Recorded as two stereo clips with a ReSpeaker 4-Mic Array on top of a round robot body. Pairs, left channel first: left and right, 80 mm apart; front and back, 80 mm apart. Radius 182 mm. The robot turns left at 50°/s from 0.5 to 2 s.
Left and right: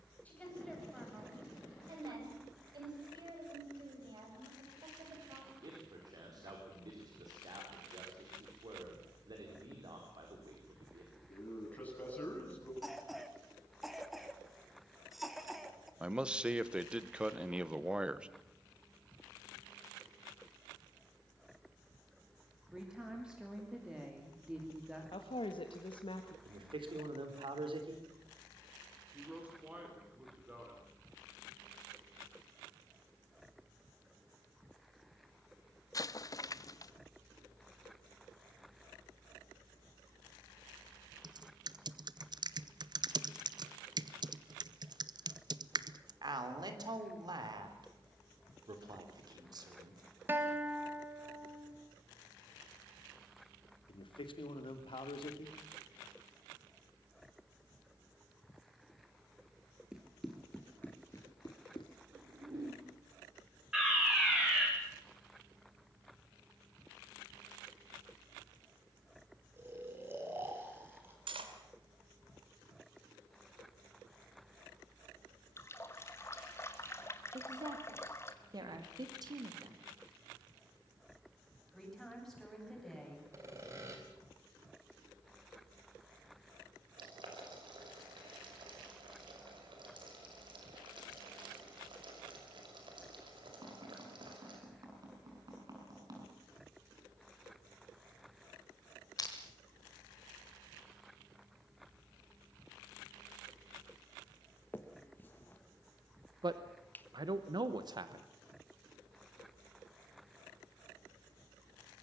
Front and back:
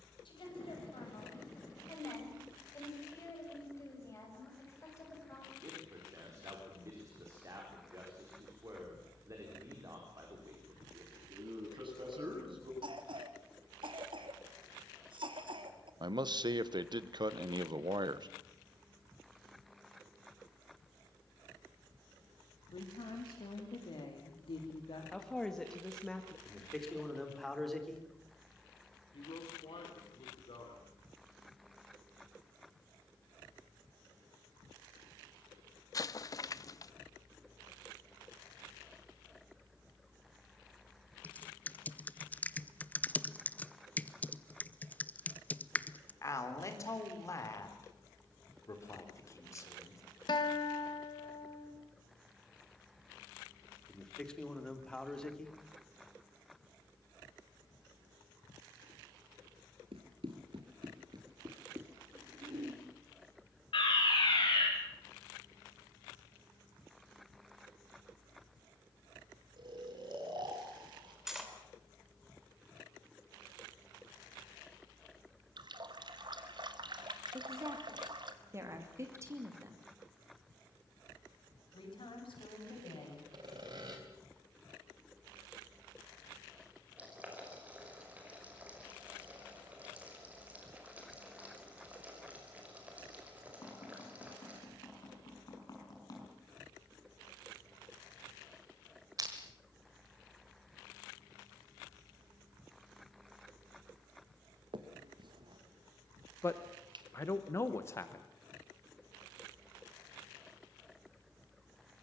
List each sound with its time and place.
0.2 s a woman speaking: 20° left, 8 m; by 5.5 s 55° right, 8 m
5.6 s a man speaking: 125° right, 4.5 m
11.3 s a man speaking: 165° left, 8 m
12.8 s a cough: 175° right, 3 m
16.0 s a man speaking: 165° right, 1.4 m
22.7 s a woman speaking: 10° right, 3 m
25.1 s a woman speaking: 85° left, 1.5 m
26.4 s a man speaking: 90° right, 3.5 m
29.1 s a man speaking: 15° right, 3.5 m
35.9 s an explosion: 45° left, 0.8 m
41.2 s typing on a keyboard: 70° right, 1.0 m
46.2 s a man speaking: 55° right, 3.5 m
50.3 s a guitar: 25° right, 2 m
53.9 s a man speaking: 80° left, 2.5 m
59.9 s running footsteps: 170° right, 1.3 m; by 61.9 s 110° left, 1.2 m
62.1 s a whoosh: 135° right, 2 m
63.7 s a fire alarm: 10° right, 9.5 m
69.6 s snoring: 155° right, 4.5 m
71.3 s cutlery clinking: 95° right, 3 m
75.6 s a running tap: 150° left, 1.4 m
77.3 s a woman speaking: 125° right, 3 m
81.7 s a woman speaking: 5° left, 8.5 m
83.3 s sawing: 145° right, 3.5 m
87.0 s boiling: 110° right, 5.5 m
93.6 s tapping: 45° right, 6.5 m
99.2 s crushing: 135° left, 1.1 m
104.7 s a finger snap: 155° left, 1.5 m
106.4 s a man speaking: 55° right, 1.1 m